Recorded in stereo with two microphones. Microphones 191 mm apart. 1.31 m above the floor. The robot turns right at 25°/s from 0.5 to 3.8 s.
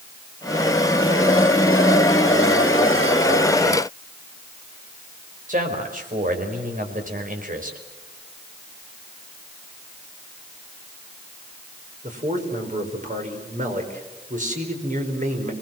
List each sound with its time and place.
5.5 s a man speaking: 45° right (ahead or behind), 5 m
12.0 s a man speaking: 45° right (ahead or behind), 5.5 m